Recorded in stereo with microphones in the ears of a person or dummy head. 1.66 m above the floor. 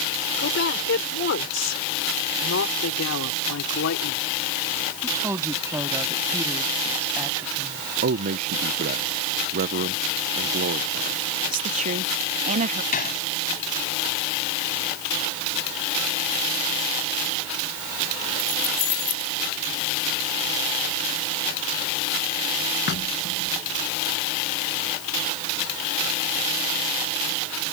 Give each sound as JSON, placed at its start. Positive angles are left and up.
{"t": 0.4, "sound": "a woman speaking", "side_deg": 70}
{"t": 5.0, "sound": "a woman speaking", "side_deg": -15}
{"t": 8.0, "sound": "a man speaking", "side_deg": -40}
{"t": 11.5, "sound": "a woman speaking", "side_deg": -40}
{"t": 12.9, "sound": "a gunshot", "side_deg": 45}
{"t": 18.4, "sound": "keys jangling", "side_deg": 75}
{"t": 22.9, "sound": "knocking", "side_deg": 55}